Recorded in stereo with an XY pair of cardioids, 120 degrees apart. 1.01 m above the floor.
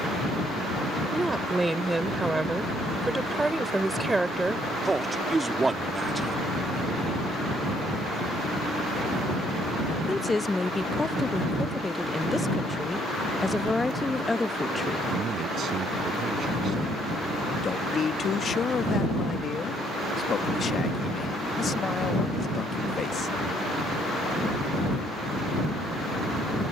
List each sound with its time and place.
1.1 s a woman speaking: 15° right
4.8 s a man speaking: 20° right
10.1 s a woman speaking: 15° left
15.1 s a man speaking: 50° right
17.6 s a man speaking: 40° left